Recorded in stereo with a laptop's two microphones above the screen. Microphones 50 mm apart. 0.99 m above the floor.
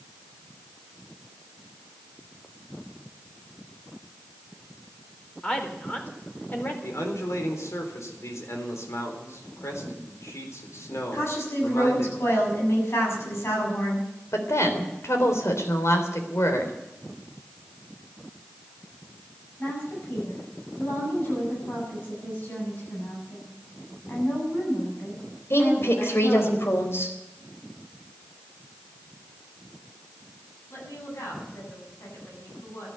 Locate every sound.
5.4 s a woman speaking: 25° left (ahead or behind), 4 m; by 6.7 s 45° left (ahead or behind), 4 m
6.8 s a man speaking: 80° left, 4 m
11.1 s a woman speaking: 60° left (ahead or behind), 7.5 m
14.3 s a woman speaking: 75° left (ahead or behind), 3.5 m
19.6 s a woman speaking: 40° left (ahead or behind), 9 m
25.5 s a woman speaking: 60° left (ahead or behind), 4 m
30.7 s a woman speaking: 65° left (ahead or behind), 8.5 m